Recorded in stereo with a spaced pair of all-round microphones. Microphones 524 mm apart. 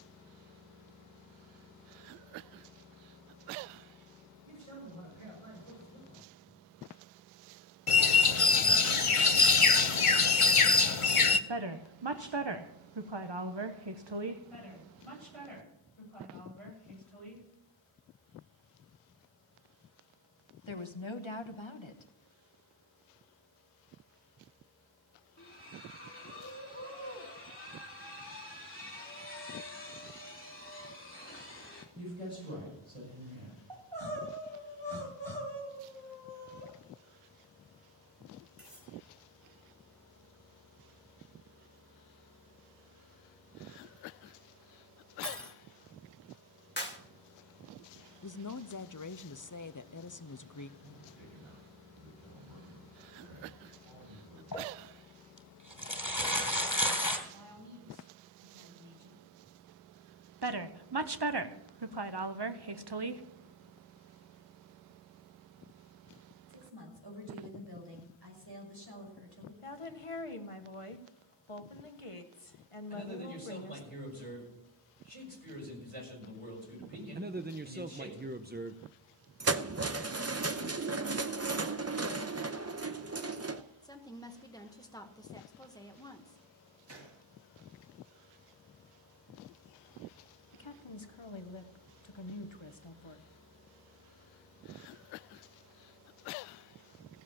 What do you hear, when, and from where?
4.5 s a man speaking: 65° right (ahead or behind), 5.5 m
7.9 s a bird: 70° left (ahead or behind), 0.8 m
11.5 s a woman speaking: 55° right (ahead or behind), 0.9 m
14.5 s a woman speaking: 75° right (ahead or behind), 9.5 m
20.7 s a woman speaking: 60° left (ahead or behind), 1.2 m
25.4 s a splash: 25° left (ahead or behind), 3 m
31.9 s a woman speaking: 85° right, 6.5 m
33.7 s crying: 50° right (ahead or behind), 3 m
38.6 s cutlery clinking: 75° right (ahead or behind), 6 m
45.2 s breaking glass: centre (ahead or behind), 2.5 m
46.8 s a clap: 20° left (ahead or behind), 1.6 m
48.2 s a woman speaking: 35° left (ahead or behind), 0.6 m
50.8 s a man speaking: 85° right, 7 m
54.5 s crumpling: 35° left (ahead or behind), 3 m
57.3 s a woman speaking: 60° right (ahead or behind), 7.5 m
60.4 s a woman speaking: 50° right (ahead or behind), 0.9 m
66.5 s a woman speaking: 45° right (ahead or behind), 5.5 m
69.6 s a woman speaking: 75° left (ahead or behind), 1.3 m
72.9 s a man speaking: 80° right, 5.5 m
77.2 s a man speaking: 20° right (ahead or behind), 0.6 m
79.4 s keys jangling: 30° right (ahead or behind), 0.6 m
83.8 s a woman speaking: 5° left (ahead or behind), 1.4 m
86.9 s a gunshot: 50° right (ahead or behind), 2 m
90.5 s a woman speaking: 60° left (ahead or behind), 1.1 m